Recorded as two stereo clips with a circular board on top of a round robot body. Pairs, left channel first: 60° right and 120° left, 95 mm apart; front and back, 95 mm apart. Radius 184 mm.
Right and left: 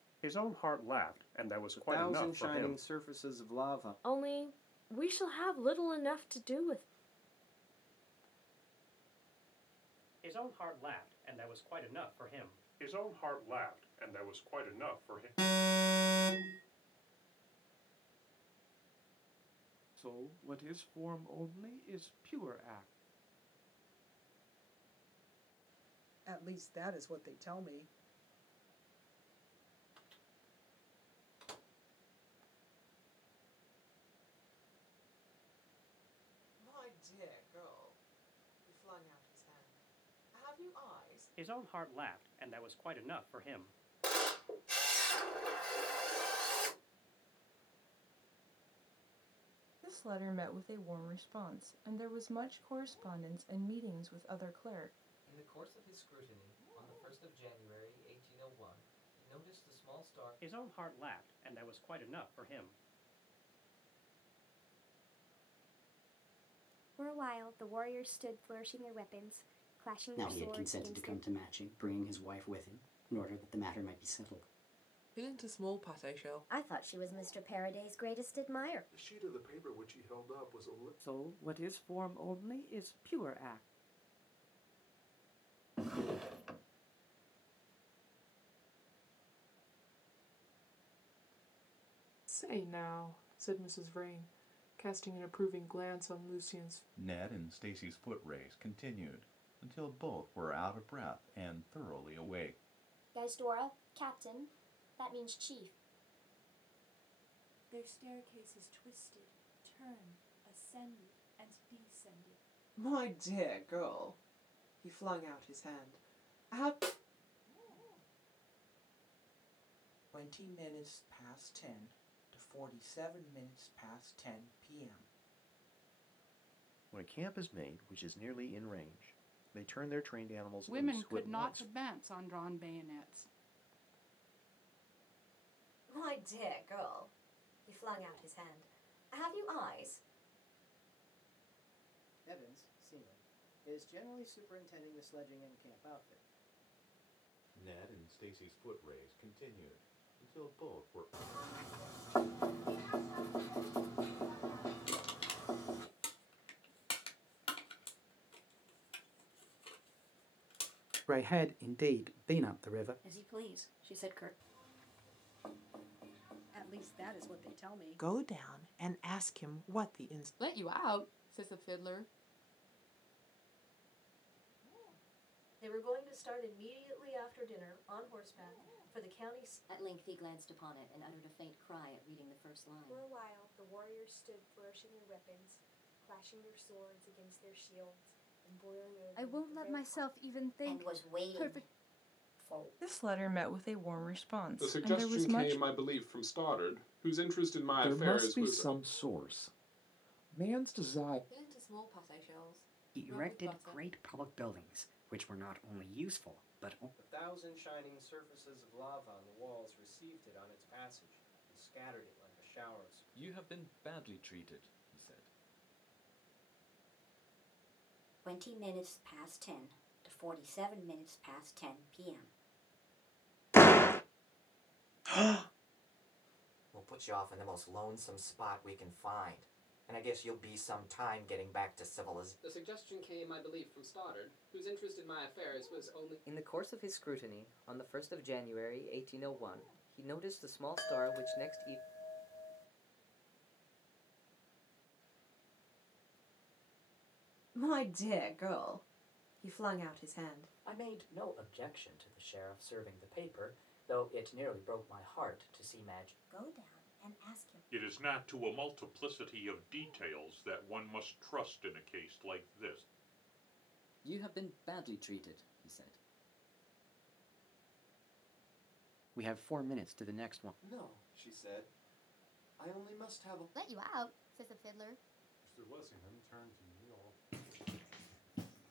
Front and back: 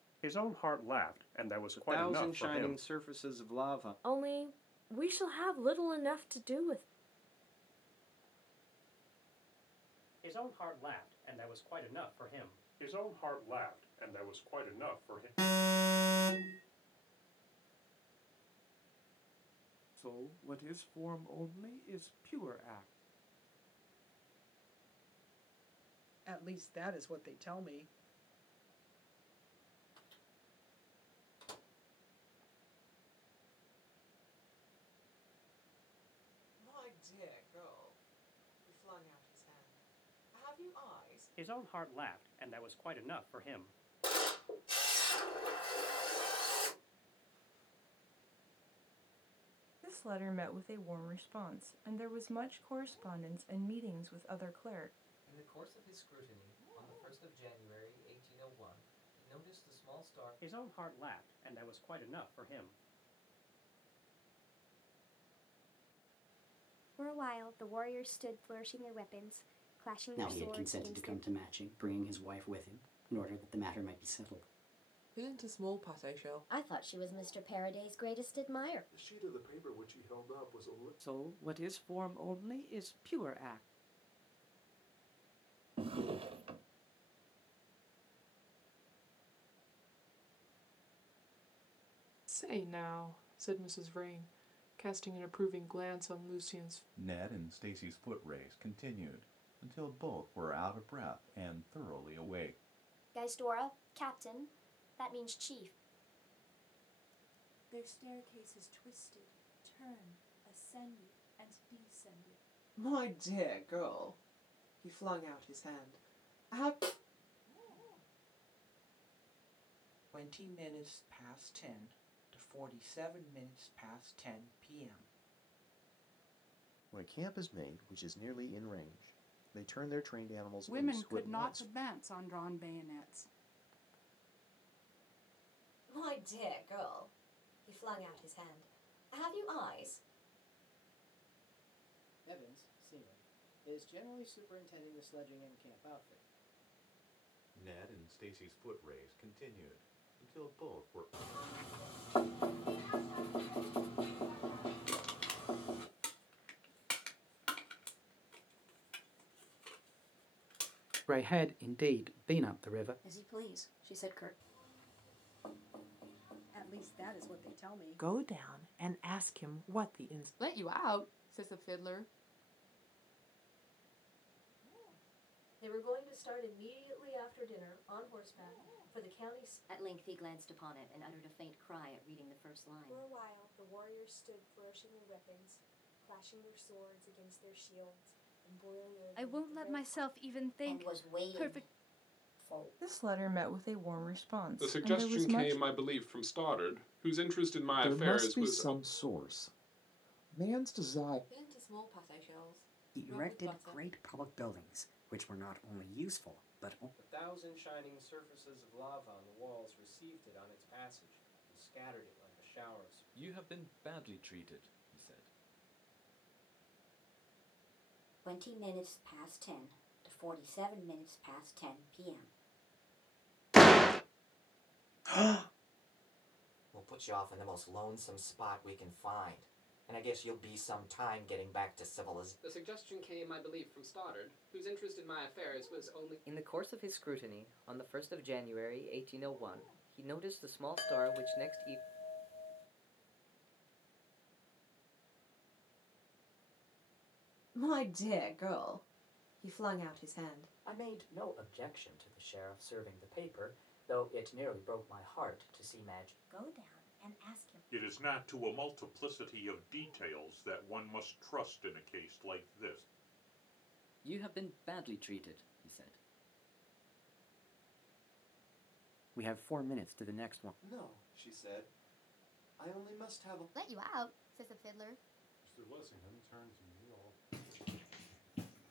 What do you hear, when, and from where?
0.2 s a man speaking: 35° right, 0.9 m
1.8 s a man speaking: 75° right, 0.9 m
4.0 s a woman speaking: 125° right, 0.8 m
10.2 s a man speaking: 45° left, 2.5 m
12.8 s a man speaking: 20° left, 3 m
15.4 s an alarm: 35° right, 2.5 m
20.0 s a man speaking: 50° left, 0.9 m
26.3 s a woman speaking: 105° left, 1.1 m
30.0 s a microwave: 40° left, 1.8 m
36.6 s a woman speaking: 15° right, 3 m
41.4 s a man speaking: 55° left, 0.9 m
44.0 s a camera shutter: 20° left, 3 m
49.8 s a woman speaking: 125° left, 0.9 m
55.3 s a man speaking: 45° right, 3 m
60.4 s a man speaking: 10° left, 1.1 m
67.0 s a woman speaking: 65° left, 0.9 m
70.2 s a man speaking: 115° right, 1.7 m
75.2 s a woman speaking: 150° right, 0.8 m
76.5 s a woman speaking: 5° right, 1.0 m
78.9 s a man speaking: 25° left, 3 m
81.0 s a man speaking: 90° right, 0.8 m
85.8 s a drawer: 155° right, 0.5 m
92.3 s a woman speaking: 100° right, 1.1 m
97.0 s a man speaking: 140° right, 1.0 m
103.2 s a woman speaking: 90° left, 1.4 m
107.7 s a woman speaking: 55° left, 1.7 m
112.8 s a woman speaking: 20° right, 1.6 m
116.8 s a snare drum: 30° left, 2 m
120.1 s a woman speaking: 100° right, 1.9 m
126.9 s a man speaking: 5° left, 0.8 m
130.7 s a woman speaking: 50° left, 1.1 m
135.9 s a woman speaking: 5° left, 3 m
142.3 s a man speaking: 10° right, 2.0 m
147.5 s a man speaking: 85° right, 1.7 m
151.1 s knocking: straight ahead, 2.5 m
154.9 s crushing: 80° right, 1.7 m
161.1 s a man speaking: 130° left, 0.8 m
163.0 s a woman speaking: 50° left, 1.9 m
164.4 s knocking: 30° left, 3 m
166.5 s a woman speaking: 35° left, 1.4 m
168.0 s a woman speaking: 135° right, 0.7 m
170.4 s a woman speaking: 40° right, 1.0 m
175.6 s a woman speaking: 30° left, 3.5 m
179.7 s a woman speaking: 75° right, 1.8 m
182.9 s a woman speaking: 15° left, 3 m
189.2 s a woman speaking: 85° right, 0.8 m
190.7 s a woman speaking: 30° left, 3 m
192.8 s a woman speaking: 155° right, 0.9 m
194.6 s a man speaking: 80° right, 1.5 m
197.8 s a woman speaking: straight ahead, 0.8 m
201.3 s a woman speaking: 20° right, 2 m
202.9 s a man speaking: 45° left, 1.1 m
207.0 s a man speaking: 25° right, 3 m
213.2 s a man speaking: 120° right, 1.1 m
218.2 s a woman speaking: 30° left, 2.5 m
223.5 s a door slam: 85° right, 0.9 m
225.1 s a gasp: 30° left, 1.6 m
226.7 s a man speaking: straight ahead, 2.5 m
232.4 s a man speaking: 75° right, 2 m
236.3 s a man speaking: 115° right, 0.9 m
240.8 s a chime: straight ahead, 0.6 m
247.6 s a woman speaking: 5° right, 1.2 m
250.7 s a man speaking: 35° right, 3 m
256.3 s a woman speaking: 105° right, 1.8 m
257.7 s a man speaking: 45° left, 1.9 m
264.0 s a man speaking: 65° right, 1.1 m
269.2 s a man speaking: 45° left, 0.7 m
270.6 s a man speaking: 35° right, 2.5 m
273.6 s a woman speaking: 145° left, 0.8 m
275.4 s a man speaking: 10° right, 2.5 m
277.3 s running footsteps: 55° left, 0.8 m; by 278.7 s 25° right, 1.1 m